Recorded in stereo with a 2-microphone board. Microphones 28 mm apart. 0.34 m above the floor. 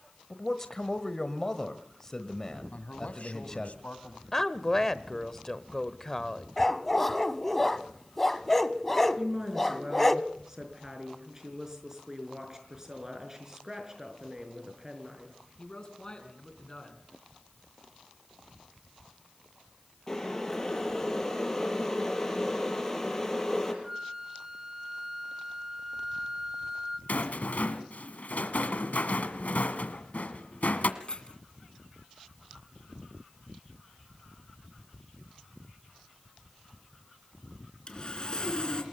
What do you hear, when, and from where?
0.3 s a man speaking: 15° left (ahead or behind), 1.3 m
2.7 s a man speaking: 55° left (ahead or behind), 2.5 m
4.3 s a woman speaking: 15° left (ahead or behind), 1.0 m
6.6 s a dog barking: 15° left (ahead or behind), 0.8 m
9.2 s a woman speaking: 15° right (ahead or behind), 5.5 m
15.6 s a man speaking: 35° left (ahead or behind), 4 m
20.1 s boiling: 15° left (ahead or behind), 5 m
23.8 s a flute: 20° right (ahead or behind), 1.7 m
27.1 s a rattle: 75° left (ahead or behind), 1.5 m
31.0 s keys jangling: 40° left (ahead or behind), 2.0 m
37.9 s sawing: 30° left (ahead or behind), 3 m